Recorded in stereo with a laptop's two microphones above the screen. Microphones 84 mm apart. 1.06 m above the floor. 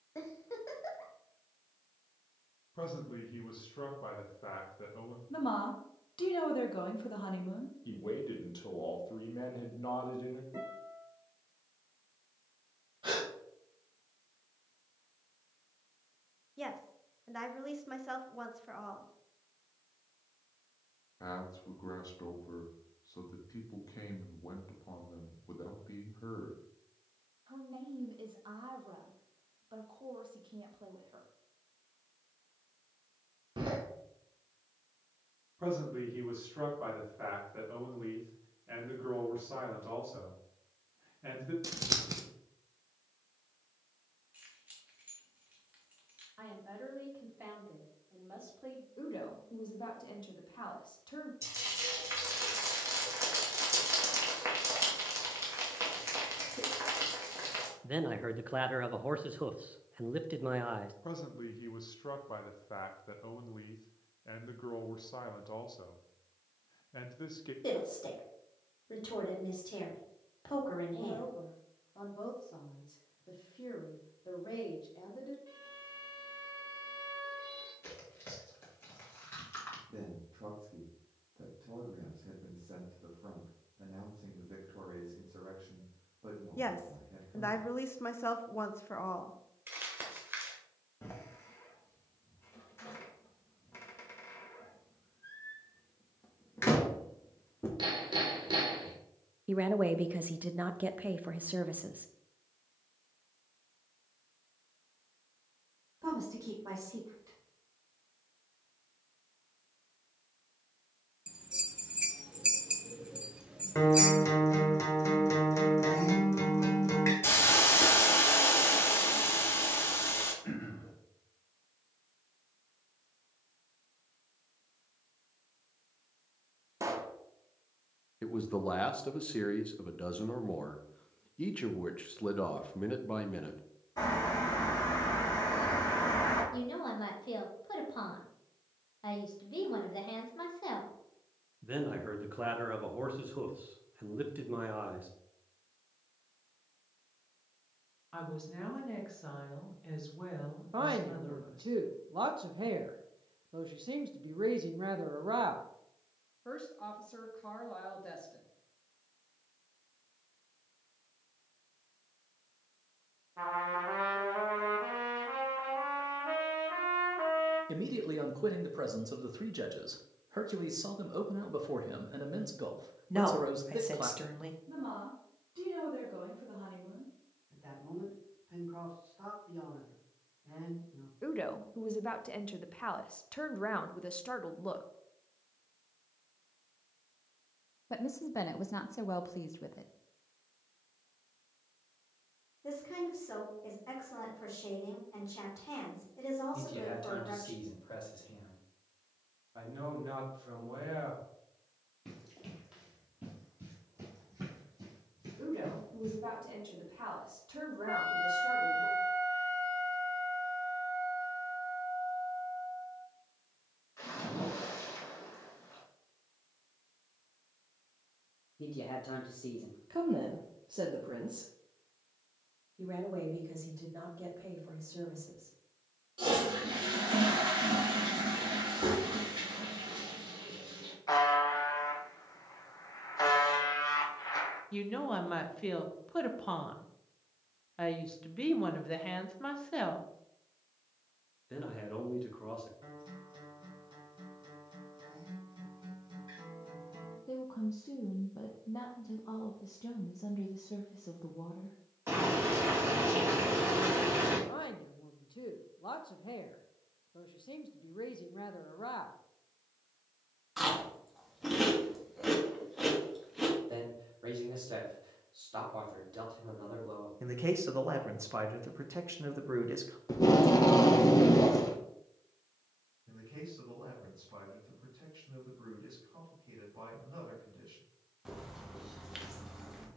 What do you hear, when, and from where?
0.1 s a giggle: 35° left (ahead or behind), 1.0 m
2.8 s a man speaking: 70° left (ahead or behind), 1.3 m
5.3 s a woman speaking: 75° left (ahead or behind), 1.2 m
7.8 s a man speaking: 55° left (ahead or behind), 1.0 m
10.5 s a guitar: 40° right (ahead or behind), 1.9 m
13.0 s a gasp: 75° right (ahead or behind), 2 m
16.6 s a woman speaking: centre (ahead or behind), 1.0 m
21.2 s a man speaking: 45° left (ahead or behind), 1.3 m
27.5 s a woman speaking: 70° right (ahead or behind), 1.1 m
33.6 s a door slam: 70° right (ahead or behind), 1.5 m
35.6 s a man speaking: 30° right (ahead or behind), 2.5 m
41.6 s scissors: 40° right (ahead or behind), 0.8 m
44.3 s keys jangling: 20° right (ahead or behind), 1.3 m
46.4 s a woman speaking: 25° right (ahead or behind), 3.5 m
49.0 s a woman speaking: 65° left (ahead or behind), 1.5 m
51.4 s frying: 35° right (ahead or behind), 1.3 m
57.8 s a man speaking: 15° right (ahead or behind), 0.5 m
61.0 s a man speaking: 55° left (ahead or behind), 0.6 m
67.6 s a woman speaking: 60° left (ahead or behind), 2 m
70.9 s a woman speaking: 60° left (ahead or behind), 1.9 m
75.5 s a violin: 55° right (ahead or behind), 1.2 m
77.8 s tearing paper: 30° left (ahead or behind), 1.7 m
79.9 s a man speaking: 70° right (ahead or behind), 1.5 m
86.6 s a woman speaking: 30° left (ahead or behind), 0.5 m
89.7 s crumpling: 30° right (ahead or behind), 1.1 m
91.0 s a door slam: 30° left (ahead or behind), 0.9 m
97.8 s hammering: 65° right (ahead or behind), 1.3 m
99.5 s a woman speaking: 20° right (ahead or behind), 0.6 m
106.0 s a woman speaking: 45° right (ahead or behind), 3.5 m
111.3 s a bell: 10° right (ahead or behind), 0.8 m
113.8 s a guitar: 35° left (ahead or behind), 1.1 m
117.2 s a hiss: 30° left (ahead or behind), 0.6 m
120.4 s throat clearing: 30° left (ahead or behind), 1.4 m
126.8 s a pop: 35° right (ahead or behind), 0.5 m
128.2 s a man speaking: 15° left (ahead or behind), 0.5 m
134.0 s a bird: 45° left (ahead or behind), 1.8 m
136.5 s a woman speaking: 60° left (ahead or behind), 1.1 m
141.6 s a man speaking: 20° right (ahead or behind), 1.0 m
148.1 s a woman speaking: 5° left (ahead or behind), 1.0 m
150.7 s a woman speaking: 70° right (ahead or behind), 0.6 m
156.4 s a woman speaking: 10° left (ahead or behind), 1.6 m
163.4 s a trumpet: 30° right (ahead or behind), 1.4 m
167.7 s a man speaking: 50° right (ahead or behind), 0.7 m
173.1 s a woman speaking: 10° right (ahead or behind), 0.8 m
174.7 s a woman speaking: 75° right (ahead or behind), 2 m
177.5 s a man speaking: 25° right (ahead or behind), 3.5 m
181.2 s a woman speaking: 15° left (ahead or behind), 0.6 m
187.9 s a woman speaking: 40° left (ahead or behind), 0.6 m
192.6 s a woman speaking: 40° left (ahead or behind), 2 m
196.5 s a man speaking: 70° left (ahead or behind), 2.0 m
199.6 s a man speaking: 70° right (ahead or behind), 2.5 m
202.1 s running footsteps: 5° left (ahead or behind), 1.9 m; by 206.2 s 65° right (ahead or behind), 3.5 m
205.4 s a woman speaking: 75° right (ahead or behind), 3 m
207.9 s a trumpet: 25° left (ahead or behind), 2.5 m
214.0 s a splash: 35° left (ahead or behind), 1.6 m
218.6 s a man speaking: 65° left (ahead or behind), 0.9 m
219.9 s a woman speaking: 65° right (ahead or behind), 0.6 m
222.8 s a woman speaking: 40° right (ahead or behind), 3.5 m
226.2 s a toilet flushing: 70° right (ahead or behind), 1.4 m
231.1 s a buzzer: 50° left (ahead or behind), 1.1 m
234.7 s a woman speaking: 10° left (ahead or behind), 0.6 m
241.5 s a man speaking: 10° left (ahead or behind), 1.0 m
242.8 s a guitar: 70° right (ahead or behind), 3.5 m
247.3 s a woman speaking: 40° left (ahead or behind), 0.6 m
252.1 s boiling: 30° right (ahead or behind), 3 m
254.5 s a woman speaking: 70° left (ahead or behind), 0.6 m
260.6 s chewing: centre (ahead or behind), 1.6 m
263.7 s a man speaking: 65° right (ahead or behind), 2 m
267.2 s a man speaking: 35° right (ahead or behind), 0.9 m
270.1 s tape being pulled: 45° left (ahead or behind), 0.8 m
273.1 s a man speaking: 65° right (ahead or behind), 4 m
278.2 s a bird: 5° right (ahead or behind), 1.0 m